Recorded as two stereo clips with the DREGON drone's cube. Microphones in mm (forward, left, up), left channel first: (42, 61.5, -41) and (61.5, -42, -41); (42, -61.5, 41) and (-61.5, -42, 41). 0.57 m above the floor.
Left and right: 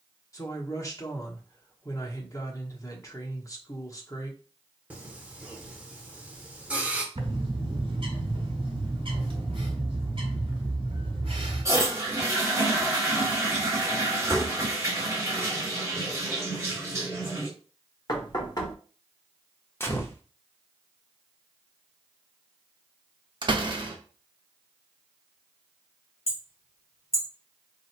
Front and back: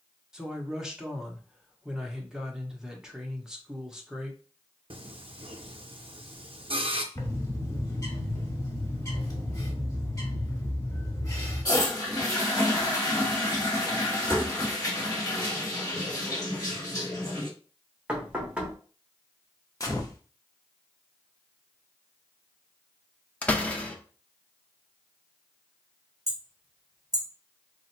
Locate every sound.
0.3 s a man speaking: 90° left, 0.8 m
4.9 s singing: 155° right, 0.6 m
7.2 s a bird: 65° right, 1.4 m
11.7 s a toilet flushing: 45° right, 1.5 m
18.1 s knocking: 95° left, 0.9 m
19.8 s a gunshot: 35° left, 0.6 m
23.4 s a door slam: 85° right, 0.6 m
26.3 s hammering: 115° left, 0.7 m